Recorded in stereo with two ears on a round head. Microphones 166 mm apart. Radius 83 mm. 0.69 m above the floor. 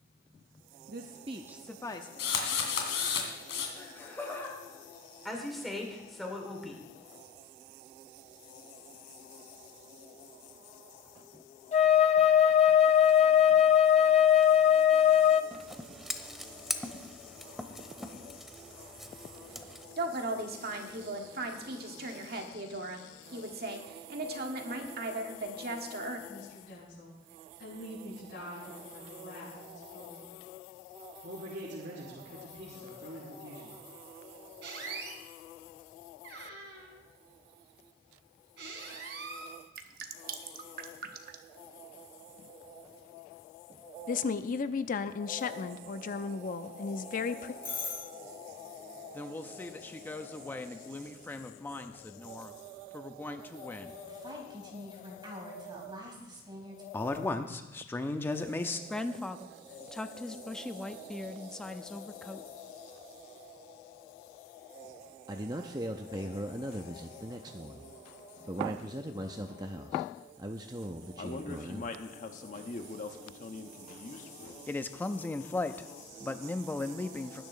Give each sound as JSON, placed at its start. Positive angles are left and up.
{"t": 0.9, "sound": "a woman speaking", "side_deg": -55, "distance_m": 0.9}
{"t": 2.2, "sound": "a drill", "side_deg": 90, "distance_m": 2.5}
{"t": 3.8, "sound": "laughter", "side_deg": 10, "distance_m": 4.0}
{"t": 5.2, "sound": "a woman speaking", "side_deg": 0, "distance_m": 2.5}
{"t": 11.7, "sound": "a flute", "side_deg": 35, "distance_m": 0.6}
{"t": 15.5, "sound": "scissors", "side_deg": 0, "distance_m": 0.9}
{"t": 20.0, "sound": "a woman speaking", "side_deg": -55, "distance_m": 1.6}
{"t": 26.3, "sound": "a woman speaking", "side_deg": 60, "distance_m": 5.5}
{"t": 31.2, "sound": "a man speaking", "side_deg": -60, "distance_m": 2.5}
{"t": 34.6, "sound": "a squeak", "side_deg": -65, "distance_m": 2.0}
{"t": 39.8, "sound": "dripping", "side_deg": -50, "distance_m": 0.9}
{"t": 44.1, "sound": "a woman speaking", "side_deg": 45, "distance_m": 0.6}
{"t": 47.6, "sound": "a doorbell", "side_deg": 15, "distance_m": 3.5}
{"t": 49.1, "sound": "a woman speaking", "side_deg": 10, "distance_m": 0.7}
{"t": 54.1, "sound": "a woman speaking", "side_deg": -25, "distance_m": 4.0}
{"t": 56.9, "sound": "a man speaking", "side_deg": 10, "distance_m": 0.8}
{"t": 58.9, "sound": "a woman speaking", "side_deg": 5, "distance_m": 0.6}
{"t": 65.3, "sound": "a man speaking", "side_deg": -20, "distance_m": 0.5}
{"t": 71.2, "sound": "a man speaking", "side_deg": 45, "distance_m": 1.1}
{"t": 74.7, "sound": "a man speaking", "side_deg": 10, "distance_m": 0.5}